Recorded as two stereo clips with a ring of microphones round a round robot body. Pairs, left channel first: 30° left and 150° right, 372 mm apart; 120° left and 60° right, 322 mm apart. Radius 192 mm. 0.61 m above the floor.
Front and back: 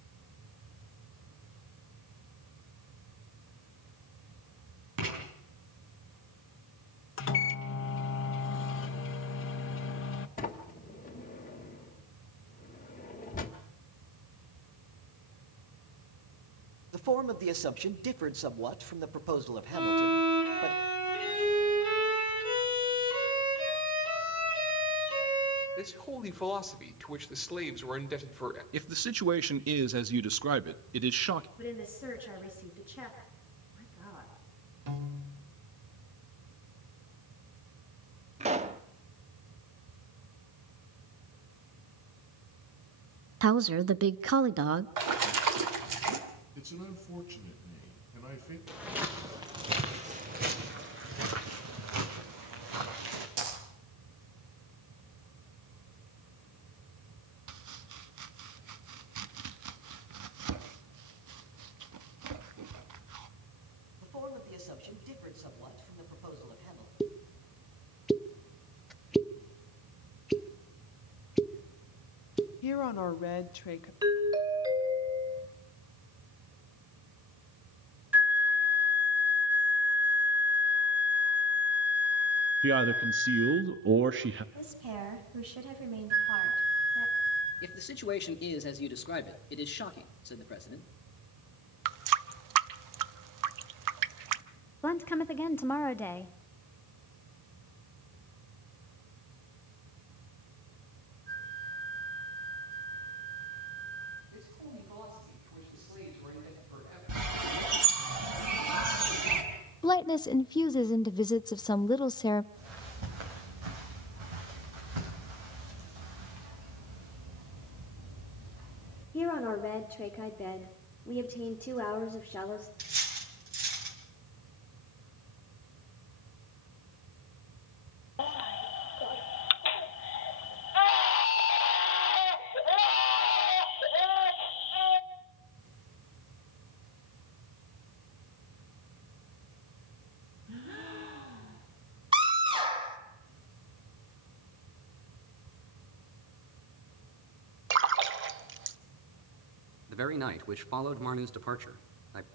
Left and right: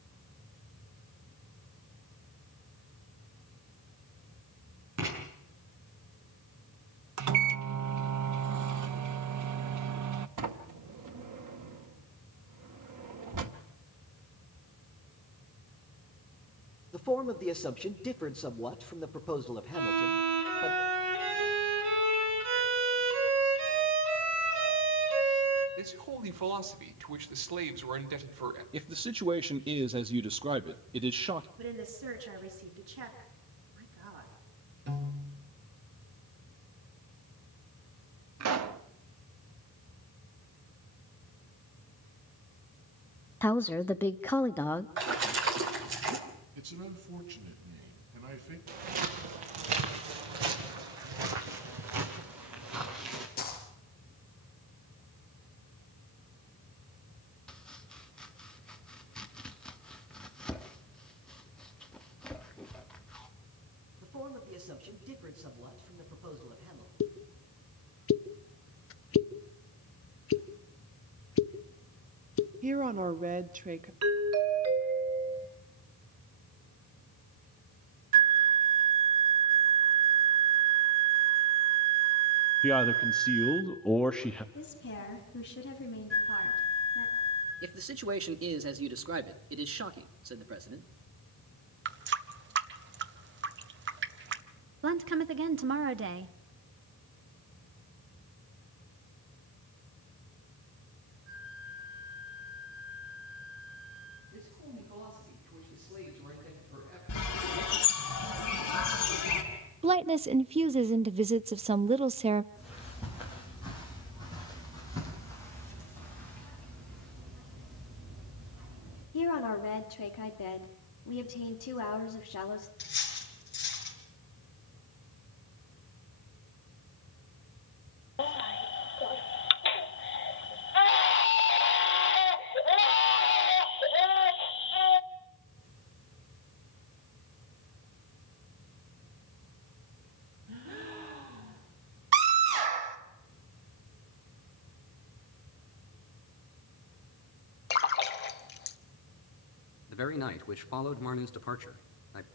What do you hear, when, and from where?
5.0 s writing: 110° right, 9 m
7.2 s a microwave: 25° right, 1.2 m
10.4 s a sliding door: 40° right, 2 m
16.9 s a man speaking: 155° right, 1.5 m
19.7 s a violin: 70° right, 7.5 m
25.8 s a man speaking: 60° right, 2 m
28.7 s a man speaking: 125° right, 0.8 m
31.6 s a woman speaking: 65° right, 6.5 m
34.9 s a piano: 120° right, 2.5 m
38.4 s a pop: 80° right, 1.0 m
43.4 s a woman speaking: 160° right, 0.7 m
45.0 s a splash: 115° right, 3 m
46.5 s a man speaking: 65° right, 5 m
48.7 s footsteps: 60° right, 3 m; by 53.3 s 115° right, 3 m
53.4 s a dropped coin: 170° right, 3 m
57.5 s chopping: 155° right, 1.1 m
64.0 s a man speaking: 115° right, 4.5 m
67.0 s a pop: 120° left, 0.8 m
72.6 s a woman speaking: 5° left, 1.1 m
74.0 s a doorbell: 70° right, 2.5 m
78.1 s a flute: 65° right, 1.6 m
82.6 s a man speaking: 155° right, 0.9 m
84.5 s a woman speaking: 175° right, 4.5 m
86.1 s a flute: 150° right, 5 m
87.6 s a man speaking: 25° right, 1.9 m
91.8 s a running tap: 115° right, 0.8 m
94.8 s a woman speaking: 50° right, 1.2 m
101.3 s a flute: 115° right, 3 m
104.3 s a man speaking: 130° right, 7 m
107.1 s a bird: 165° left, 5 m
109.8 s a woman speaking: 30° right, 0.5 m
112.5 s footsteps: 150° right, 9 m; by 119.0 s 120° right, 10 m
119.1 s a woman speaking: 115° left, 2 m
122.8 s cutlery clinking: 175° right, 5 m
128.2 s a baby crying: 75° left, 0.9 m
140.5 s a gasp: 90° right, 8.5 m
142.1 s a scream: 70° right, 3 m
147.7 s a splash: 165° left, 0.9 m
149.9 s a man speaking: 165° left, 1.3 m